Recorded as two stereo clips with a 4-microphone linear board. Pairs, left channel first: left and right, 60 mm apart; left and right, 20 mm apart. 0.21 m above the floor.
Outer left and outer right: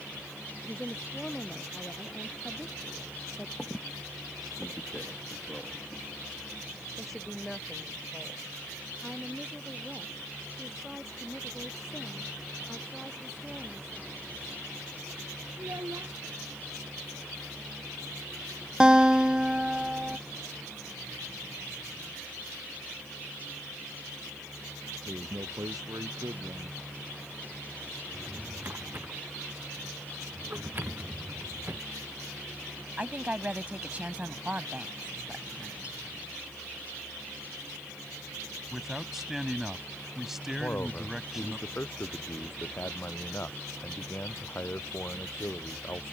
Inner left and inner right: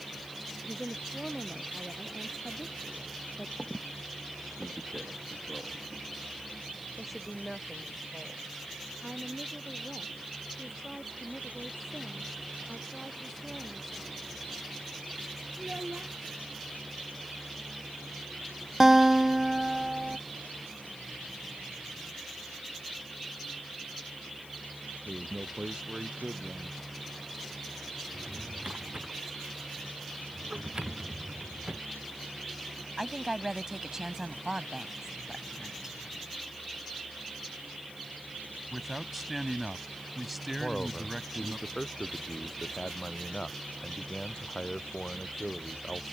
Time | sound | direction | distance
0.6 | a woman speaking | 15° left (ahead or behind) | ?
3.6 | a squeak | centre (ahead or behind) | ?
7.0 | a woman speaking | centre (ahead or behind) | ?
9.0 | a woman speaking | centre (ahead or behind) | ?
15.6 | a child speaking | 70° right (ahead or behind) | ?
18.8 | a guitar | 15° right (ahead or behind) | ?
25.1 | a man speaking | 80° right | ?
28.1 | a drawer | 35° right (ahead or behind) | ?
33.0 | a woman speaking | 25° right (ahead or behind) | ?
38.7 | a man speaking | 5° right (ahead or behind) | ?
40.6 | a man speaking | 40° left (ahead or behind) | ?